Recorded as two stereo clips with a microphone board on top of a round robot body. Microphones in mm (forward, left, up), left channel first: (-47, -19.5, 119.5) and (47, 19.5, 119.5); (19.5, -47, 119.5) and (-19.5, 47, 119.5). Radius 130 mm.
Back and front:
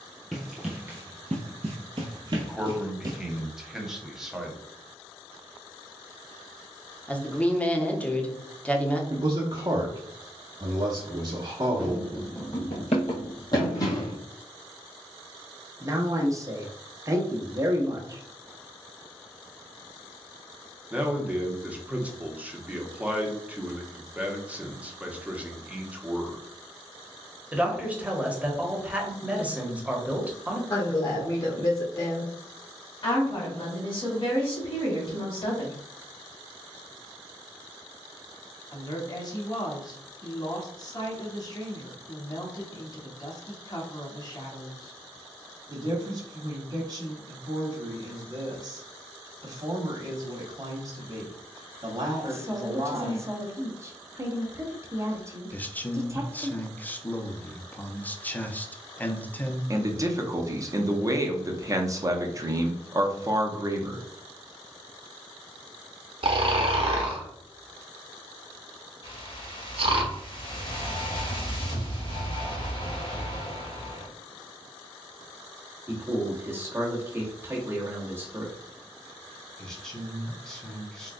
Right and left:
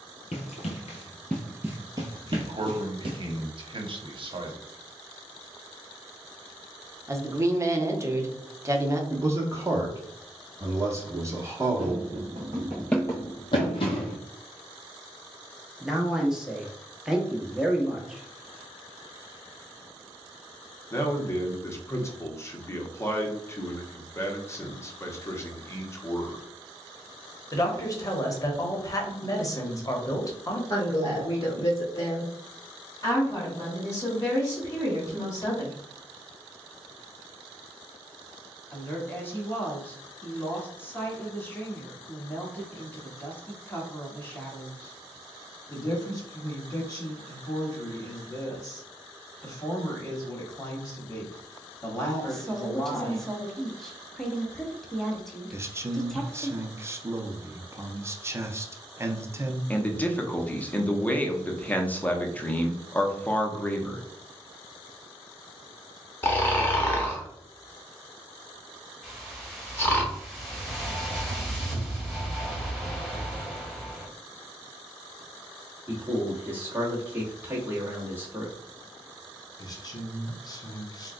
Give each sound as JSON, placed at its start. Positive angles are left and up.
{"t": 0.3, "sound": "running footsteps", "azimuth_deg": -70, "distance_m": 0.8}
{"t": 2.4, "sound": "a man speaking", "azimuth_deg": 105, "distance_m": 1.1}
{"t": 7.1, "sound": "a woman speaking", "azimuth_deg": 140, "distance_m": 1.0}
{"t": 9.1, "sound": "a man speaking", "azimuth_deg": 60, "distance_m": 1.0}
{"t": 11.8, "sound": "running footsteps", "azimuth_deg": 115, "distance_m": 0.7}
{"t": 15.8, "sound": "a man speaking", "azimuth_deg": 30, "distance_m": 1.2}
{"t": 20.9, "sound": "a man speaking", "azimuth_deg": -40, "distance_m": 1.0}
{"t": 27.5, "sound": "a woman speaking", "azimuth_deg": -45, "distance_m": 1.2}
{"t": 30.7, "sound": "a woman speaking", "azimuth_deg": -115, "distance_m": 1.4}
{"t": 33.0, "sound": "a woman speaking", "azimuth_deg": -120, "distance_m": 2.0}
{"t": 38.7, "sound": "a woman speaking", "azimuth_deg": -130, "distance_m": 1.7}
{"t": 45.7, "sound": "a woman speaking", "azimuth_deg": -10, "distance_m": 1.4}
{"t": 52.2, "sound": "a woman speaking", "azimuth_deg": 15, "distance_m": 1.2}
{"t": 55.5, "sound": "a man speaking", "azimuth_deg": 145, "distance_m": 0.7}
{"t": 59.7, "sound": "a man speaking", "azimuth_deg": -5, "distance_m": 0.9}
{"t": 66.2, "sound": "snoring", "azimuth_deg": 0, "distance_m": 1.0}
{"t": 69.0, "sound": "a whoosh", "azimuth_deg": -160, "distance_m": 2.0}
{"t": 75.9, "sound": "a man speaking", "azimuth_deg": 60, "distance_m": 1.3}
{"t": 79.6, "sound": "a man speaking", "azimuth_deg": -75, "distance_m": 1.6}